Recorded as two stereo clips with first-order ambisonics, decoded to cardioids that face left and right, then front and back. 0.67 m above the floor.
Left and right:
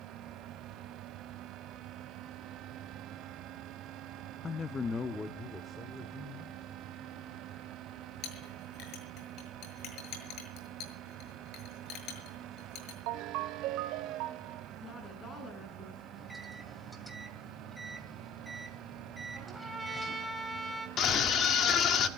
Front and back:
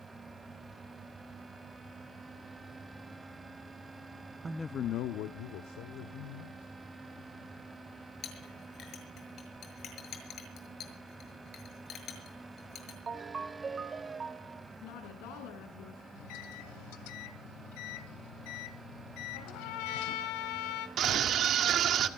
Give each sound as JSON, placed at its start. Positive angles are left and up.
{"t": 4.4, "sound": "a man speaking", "azimuth_deg": 135, "distance_m": 0.5}
{"t": 8.2, "sound": "a clink", "azimuth_deg": 55, "distance_m": 6.5}
{"t": 13.1, "sound": "a ringtone", "azimuth_deg": -110, "distance_m": 1.0}
{"t": 14.8, "sound": "a woman speaking", "azimuth_deg": 20, "distance_m": 6.0}
{"t": 16.1, "sound": "a microwave", "azimuth_deg": 5, "distance_m": 2.5}
{"t": 19.3, "sound": "a trumpet", "azimuth_deg": -5, "distance_m": 3.0}
{"t": 21.0, "sound": "a scream", "azimuth_deg": 135, "distance_m": 1.7}